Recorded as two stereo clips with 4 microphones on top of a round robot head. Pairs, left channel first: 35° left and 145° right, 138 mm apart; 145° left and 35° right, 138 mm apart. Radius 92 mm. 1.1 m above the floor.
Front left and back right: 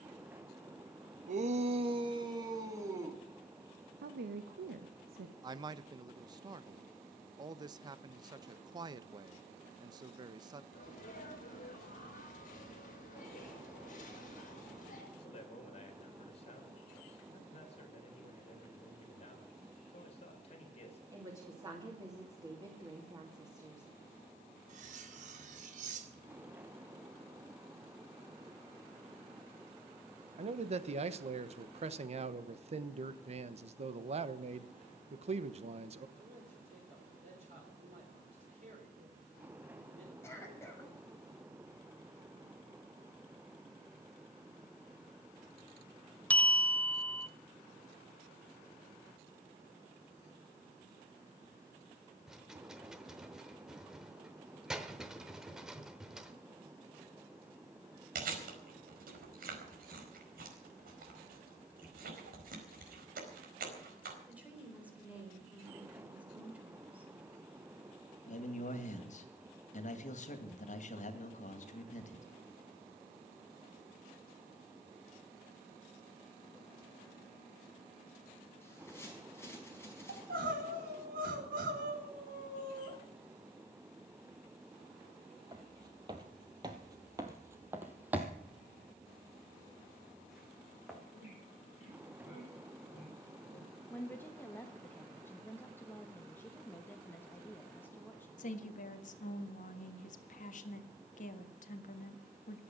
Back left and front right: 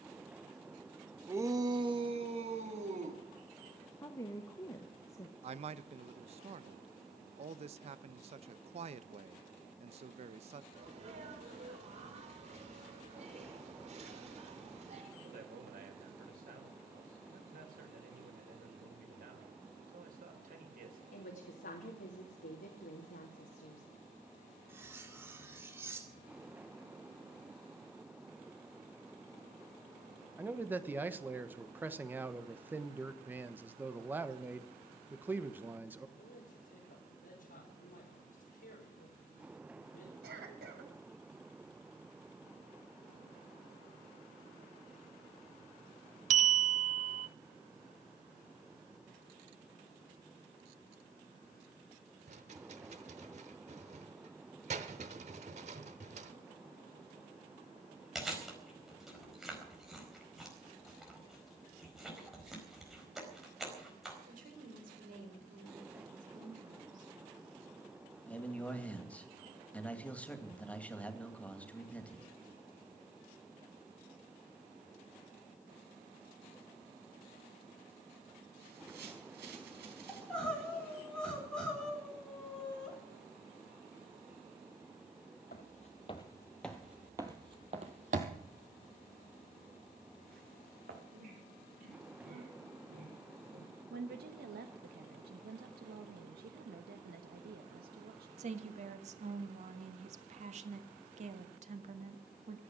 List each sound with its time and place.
1.3 s a shout: 110° right, 1.1 m; by 3.2 s 75° right, 2.5 m
4.0 s a woman speaking: 145° right, 0.9 m
5.4 s a man speaking: 80° right, 0.7 m
10.7 s a sneeze: 5° left, 4.5 m
15.1 s a man speaking: 10° right, 3.5 m
21.1 s a woman speaking: 155° left, 2.5 m
24.7 s cutlery clinking: 110° right, 1.9 m
30.4 s a man speaking: 110° right, 1.2 m
36.2 s a man speaking: 170° left, 4 m
40.2 s a cough: 35° right, 5.5 m
46.3 s a bell: 45° right, 0.6 m
52.3 s a rattle: 60° right, 0.9 m
58.1 s chewing: 125° right, 4.5 m
64.3 s a woman speaking: 65° right, 4 m
68.3 s a man speaking: 65° left, 2 m
78.6 s a bird: 35° right, 5 m
80.1 s crying: 130° right, 4.5 m
85.5 s footsteps: 155° left, 1.4 m; by 91.0 s 55° right, 3.5 m
91.1 s a squeak: 10° right, 9.5 m
93.9 s a woman speaking: 40° right, 1.1 m
98.4 s a woman speaking: 5° left, 1.5 m